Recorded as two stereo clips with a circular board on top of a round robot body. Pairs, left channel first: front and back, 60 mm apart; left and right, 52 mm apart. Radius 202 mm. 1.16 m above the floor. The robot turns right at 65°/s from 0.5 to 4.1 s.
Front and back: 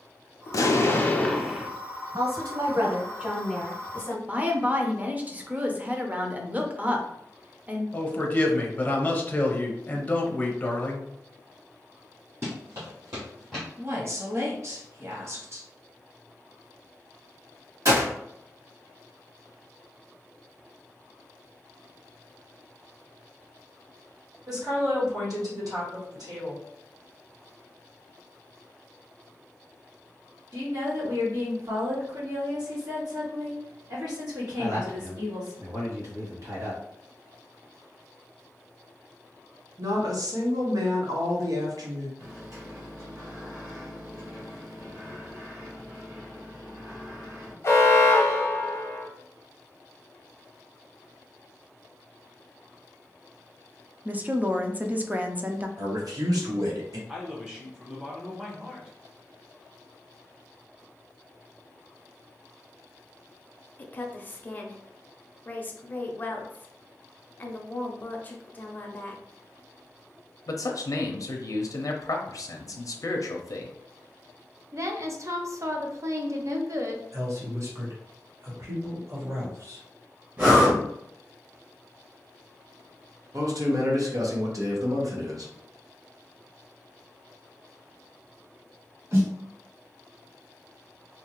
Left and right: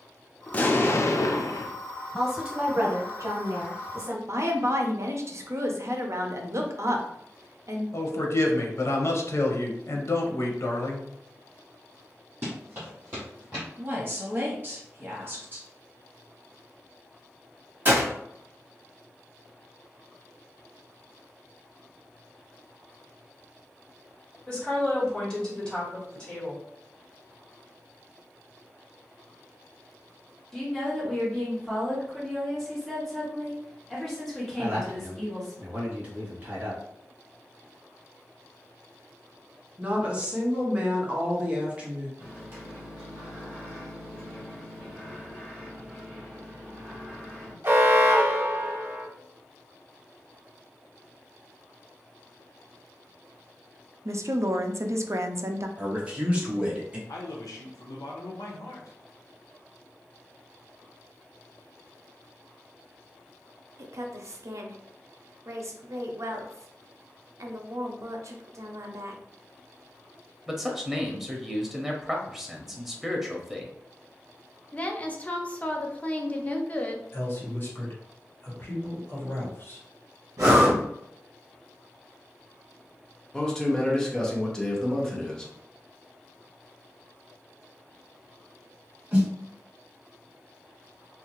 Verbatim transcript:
Also to my brother, John Mayer, the son. By and by, he managed to screw his head around and look up. And oh, forgive me, but I must tell you, and don't weep, darling. Why so late? He asked. Miss Carlyle pointed to the top of the table. Do you know that we are being followed, Cornelius? He said suddenly. Ever since we came into this evil... I wanted you to leave them tied up. Not a single man all the afternoon. Mister Lawrence and his grandson died. I refuse to wed it. I love a shoot from the bottom of my heart. It cut the skin, raised great welts, and the warm blood trickled down my back. But such names are used in their proper sense in spiritual faith. Then, as Tom saw the playing did no good, Elsie whispered, "A pupil of Ralph's." Those two men are discussing what day of the month it is.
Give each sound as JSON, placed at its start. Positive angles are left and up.
{"t": 0.5, "sound": "an explosion", "azimuth_deg": 25, "distance_m": 0.6}
{"t": 2.1, "sound": "a woman speaking", "azimuth_deg": -175, "distance_m": 0.8}
{"t": 4.3, "sound": "a woman speaking", "azimuth_deg": -115, "distance_m": 0.8}
{"t": 7.9, "sound": "a man speaking", "azimuth_deg": 65, "distance_m": 0.8}
{"t": 12.4, "sound": "running footsteps", "azimuth_deg": -140, "distance_m": 1.8}
{"t": 13.8, "sound": "a woman speaking", "azimuth_deg": -140, "distance_m": 1.5}
{"t": 17.9, "sound": "a gunshot", "azimuth_deg": -145, "distance_m": 1.5}
{"t": 24.5, "sound": "a woman speaking", "azimuth_deg": 165, "distance_m": 1.7}
{"t": 30.5, "sound": "a woman speaking", "azimuth_deg": 175, "distance_m": 1.6}
{"t": 34.6, "sound": "a man speaking", "azimuth_deg": -145, "distance_m": 1.8}
{"t": 39.8, "sound": "a woman speaking", "azimuth_deg": -160, "distance_m": 0.8}
{"t": 42.2, "sound": "a microwave", "azimuth_deg": -145, "distance_m": 1.2}
{"t": 47.6, "sound": "an alarm", "azimuth_deg": -40, "distance_m": 0.8}
{"t": 54.0, "sound": "a woman speaking", "azimuth_deg": -115, "distance_m": 0.6}
{"t": 55.8, "sound": "a man speaking", "azimuth_deg": -160, "distance_m": 1.0}
{"t": 57.1, "sound": "a man speaking", "azimuth_deg": 100, "distance_m": 0.6}
{"t": 63.8, "sound": "a woman speaking", "azimuth_deg": -60, "distance_m": 0.6}
{"t": 70.5, "sound": "a man speaking", "azimuth_deg": -10, "distance_m": 0.7}
{"t": 74.7, "sound": "a woman speaking", "azimuth_deg": 155, "distance_m": 0.8}
{"t": 77.1, "sound": "a man speaking", "azimuth_deg": 145, "distance_m": 1.4}
{"t": 80.4, "sound": "breathing", "azimuth_deg": -120, "distance_m": 0.8}
{"t": 83.3, "sound": "a man speaking", "azimuth_deg": 170, "distance_m": 1.1}
{"t": 89.1, "sound": "a snare drum", "azimuth_deg": -145, "distance_m": 1.9}